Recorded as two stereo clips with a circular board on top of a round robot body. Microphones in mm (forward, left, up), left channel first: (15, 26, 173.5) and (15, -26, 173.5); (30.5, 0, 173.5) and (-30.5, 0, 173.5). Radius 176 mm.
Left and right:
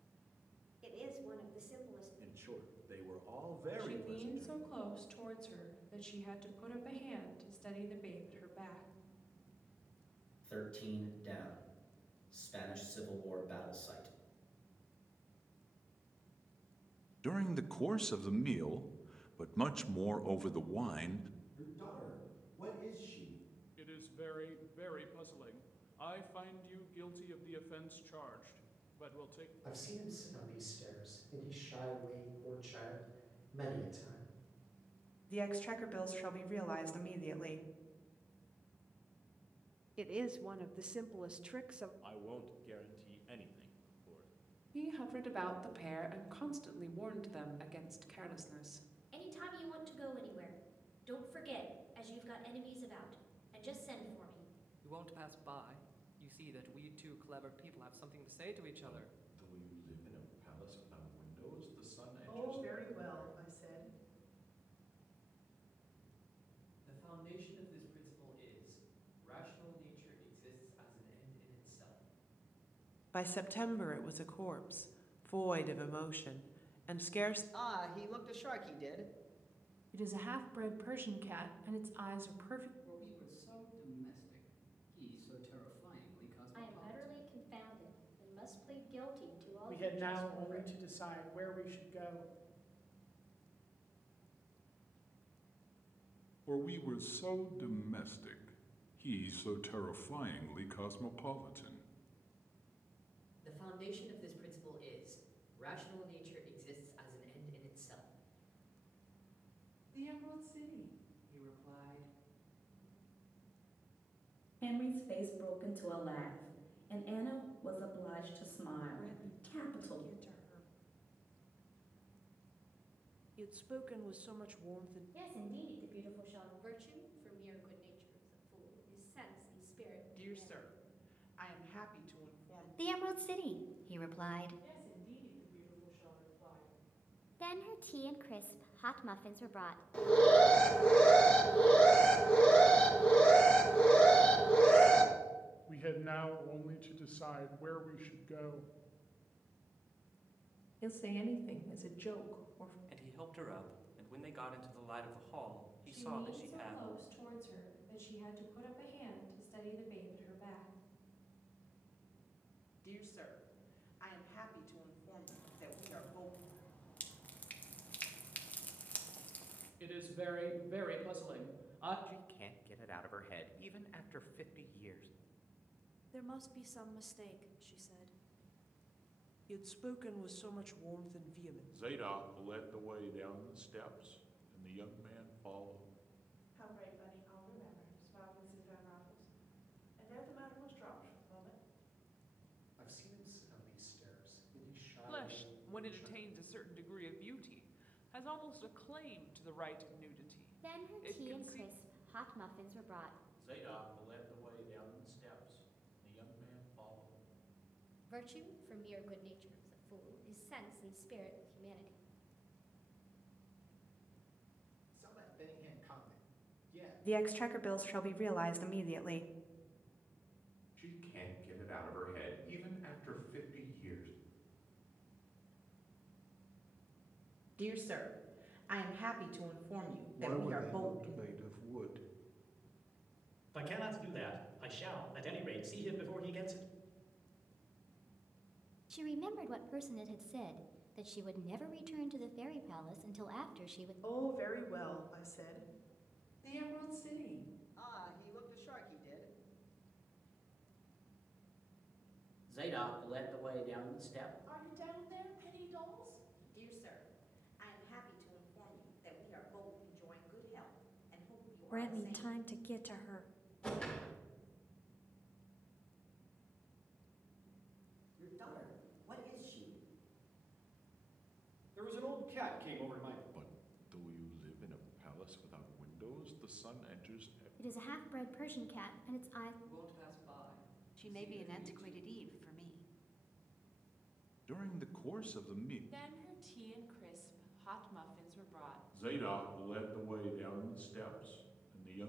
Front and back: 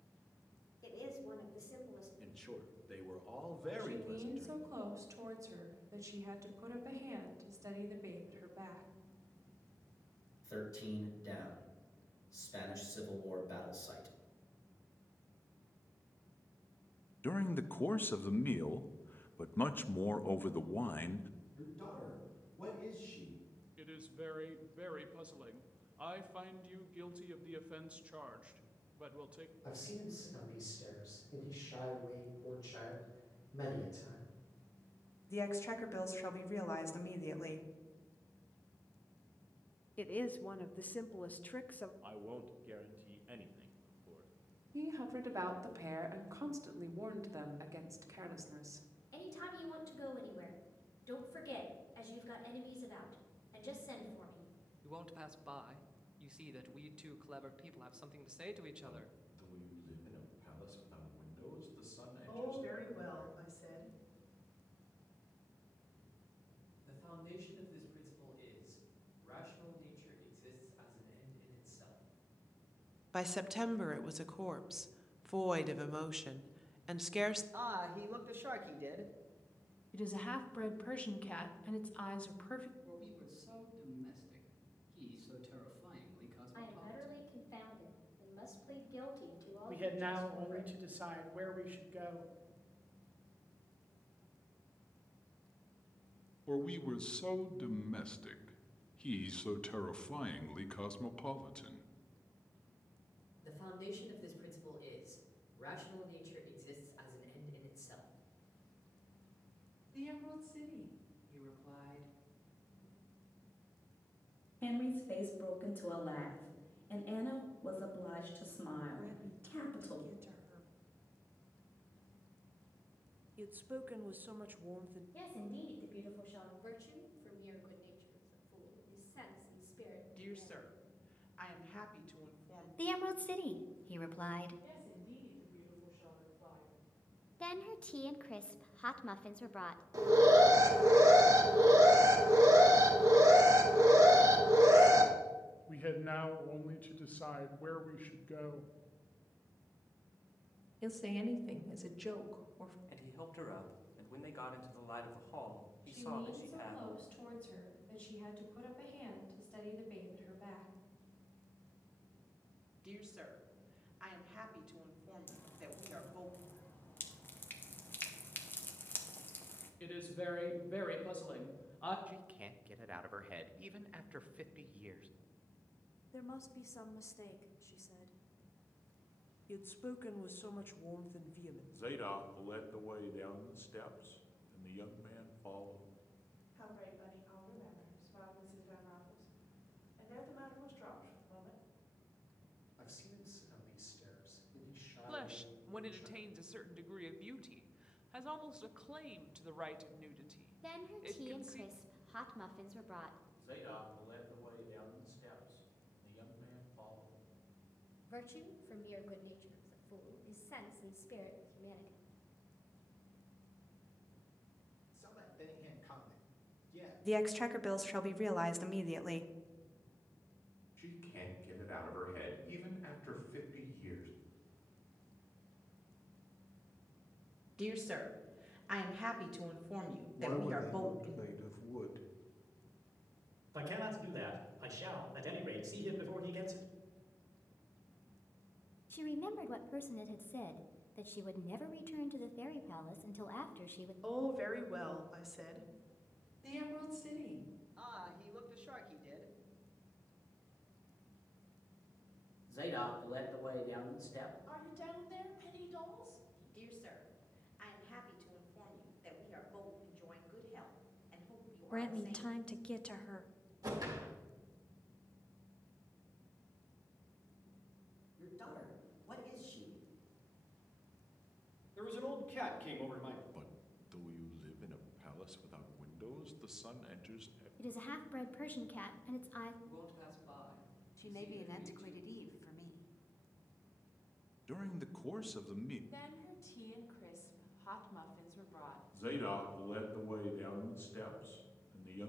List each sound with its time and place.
0.8 s a woman speaking: 15° right, 1.6 m
2.2 s a man speaking: 80° right, 1.2 m
3.8 s a woman speaking: 165° left, 1.6 m
10.4 s a man speaking: 20° left, 3.5 m
17.2 s a man speaking: 15° left, 0.6 m
21.5 s a man speaking: 65° left, 4 m
23.8 s a woman speaking: 120° left, 0.7 m
29.6 s a man speaking: straight ahead, 3 m
35.3 s a woman speaking: 30° left, 1.1 m
40.0 s a woman speaking: 35° right, 0.7 m
42.0 s a man speaking: straight behind, 0.8 m
44.7 s a woman speaking: 170° right, 1.2 m
49.1 s a woman speaking: 5° left, 2.5 m
54.8 s a man speaking: 115° right, 0.8 m
58.8 s a man speaking: 25° right, 3.5 m
62.3 s a woman speaking: 20° right, 4 m
66.8 s a man speaking: 35° left, 3.5 m
73.1 s a woman speaking: 100° left, 0.6 m
77.5 s a man speaking: 170° left, 1.2 m
79.9 s a woman speaking: 65° right, 1.0 m
82.8 s a man speaking: 95° left, 2.5 m
86.5 s a woman speaking: 5° right, 3.5 m
89.7 s a man speaking: 120° left, 1.4 m
96.5 s a man speaking: 70° left, 0.7 m
103.4 s a man speaking: 20° left, 2.5 m
109.9 s a woman speaking: 75° right, 2 m
114.6 s a woman speaking: 50° left, 1.9 m
119.0 s a woman speaking: 145° left, 1.4 m
123.4 s a woman speaking: 140° right, 0.7 m
125.1 s a woman speaking: 50° right, 1.5 m
126.6 s a woman speaking: 10° right, 2 m
130.2 s a woman speaking: 55° left, 1.3 m
132.8 s a woman speaking: 45° left, 0.9 m
134.6 s a woman speaking: 5° left, 3.5 m
137.4 s a woman speaking: 60° left, 0.6 m
139.9 s an alarm: 155° left, 1.5 m
145.7 s a man speaking: 45° left, 0.7 m
150.8 s a woman speaking: 90° left, 1.4 m
152.9 s a man speaking: 5° right, 1.3 m
155.9 s a woman speaking: 65° left, 4 m
162.8 s a woman speaking: 105° left, 1.9 m
165.3 s dripping: 45° left, 1.1 m
169.8 s a woman speaking: 50° right, 1.3 m
172.1 s a man speaking: 120° left, 0.7 m
176.1 s a woman speaking: 5° left, 0.9 m
179.5 s a woman speaking: 15° left, 0.7 m
181.7 s a man speaking: 25° right, 1.0 m
186.6 s a woman speaking: 35° left, 3.5 m
192.8 s a man speaking: 40° right, 3 m
195.1 s a woman speaking: 115° left, 0.8 m
200.6 s a woman speaking: 105° right, 0.8 m
203.4 s a man speaking: 5° left, 2.5 m
208.1 s a woman speaking: 5° right, 1.2 m
214.9 s a man speaking: 35° right, 3 m
217.1 s a woman speaking: 90° left, 0.8 m
220.8 s a man speaking: 40° left, 2.5 m
227.6 s a woman speaking: 100° right, 1.2 m
230.2 s a man speaking: 25° right, 1.0 m
233.5 s a man speaking: 175° left, 1.5 m
238.9 s a woman speaking: 15° right, 0.8 m
244.0 s a woman speaking: 95° left, 1.2 m
246.4 s a woman speaking: 80° left, 2.5 m
247.8 s a man speaking: 110° left, 1.2 m
252.5 s a man speaking: 10° left, 2.5 m
254.5 s a woman speaking: 45° right, 4 m
256.5 s a woman speaking: 65° left, 2 m
261.7 s a woman speaking: 65° left, 0.8 m
263.6 s a whoosh: 160° left, 1.8 m
268.2 s a man speaking: 50° right, 4 m
271.8 s a man speaking: 55° right, 2.5 m
273.3 s a man speaking: 110° right, 1.0 m
277.6 s a woman speaking: 55° left, 1.0 m
279.6 s a man speaking: 15° right, 4 m
281.0 s a woman speaking: 20° left, 0.9 m
284.5 s a man speaking: 90° left, 0.7 m
285.9 s a woman speaking: straight ahead, 1.5 m
288.9 s a man speaking: 35° left, 1.6 m